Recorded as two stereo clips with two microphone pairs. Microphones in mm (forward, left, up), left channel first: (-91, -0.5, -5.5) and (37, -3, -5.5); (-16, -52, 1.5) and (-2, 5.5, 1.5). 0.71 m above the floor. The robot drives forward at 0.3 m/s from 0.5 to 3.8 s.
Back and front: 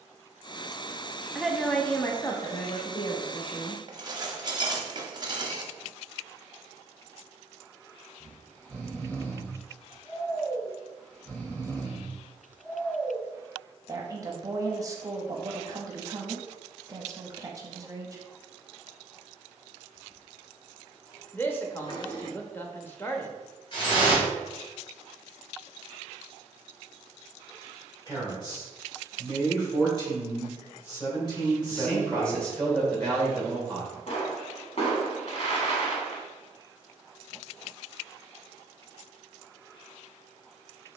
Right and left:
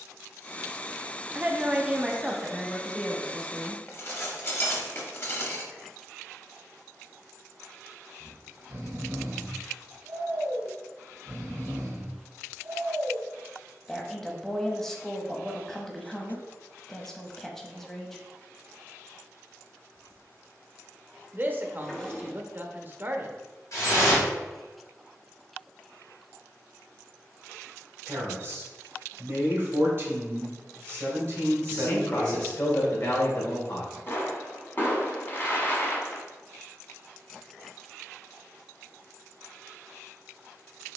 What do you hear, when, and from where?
1.4 s a woman speaking: 80° left, 0.6 m; by 3.8 s 165° left, 0.9 m
3.9 s dishes clattering: 60° right, 0.7 m
8.2 s snoring: 105° left, 1.2 m
13.9 s a woman speaking: 35° right, 0.7 m
19.9 s a toilet flushing: 175° right, 0.8 m
21.3 s a man speaking: 120° left, 0.7 m
23.7 s dripping: 135° right, 2.0 m
28.1 s a man speaking: 130° left, 1.8 m
31.7 s a man speaking: 100° right, 1.9 m
34.1 s a pop: 150° right, 1.2 m